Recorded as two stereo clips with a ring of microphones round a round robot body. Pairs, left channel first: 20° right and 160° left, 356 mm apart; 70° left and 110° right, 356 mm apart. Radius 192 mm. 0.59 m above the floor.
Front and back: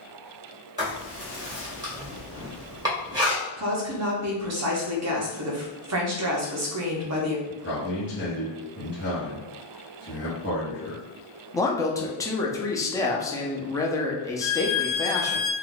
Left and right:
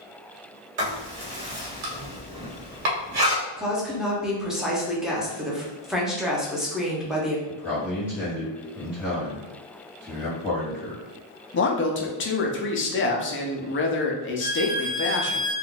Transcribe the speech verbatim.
Cause could not be precisely guessed, for the French dress was screened by the... Probably intended in time to have parted her. Longbill took two or three steps in rather a stately fashion.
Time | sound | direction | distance
0.8 | writing | 125° right | 1.6 m
3.6 | a woman speaking | 160° left | 0.9 m
7.5 | a man speaking | 30° right | 1.4 m
11.5 | a man speaking | 50° left | 0.7 m
14.4 | a violin | 10° right | 1.8 m